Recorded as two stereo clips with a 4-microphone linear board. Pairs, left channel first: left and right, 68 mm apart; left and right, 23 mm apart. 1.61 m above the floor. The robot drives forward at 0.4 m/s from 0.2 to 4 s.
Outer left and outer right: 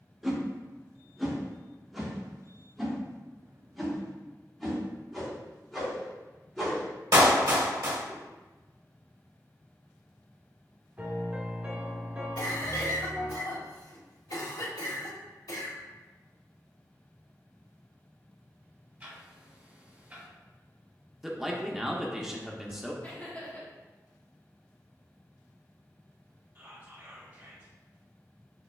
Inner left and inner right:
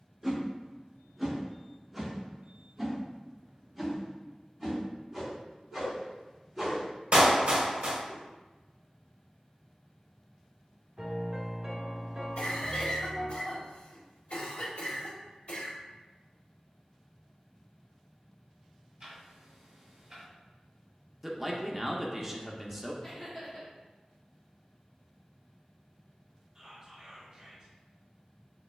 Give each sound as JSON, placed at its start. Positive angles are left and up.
{"t": 0.2, "sound": "a whoosh", "side_deg": -5, "distance_m": 0.8}
{"t": 7.1, "sound": "a clap", "side_deg": -75, "distance_m": 1.4}
{"t": 11.0, "sound": "a piano", "side_deg": -20, "distance_m": 0.7}
{"t": 12.4, "sound": "a cough", "side_deg": 65, "distance_m": 1.1}
{"t": 19.0, "sound": "ticking", "side_deg": -25, "distance_m": 1.4}
{"t": 21.2, "sound": "a man speaking", "side_deg": -5, "distance_m": 0.6}
{"t": 23.0, "sound": "laughter", "side_deg": 20, "distance_m": 1.2}
{"t": 26.6, "sound": "whispering", "side_deg": -30, "distance_m": 1.9}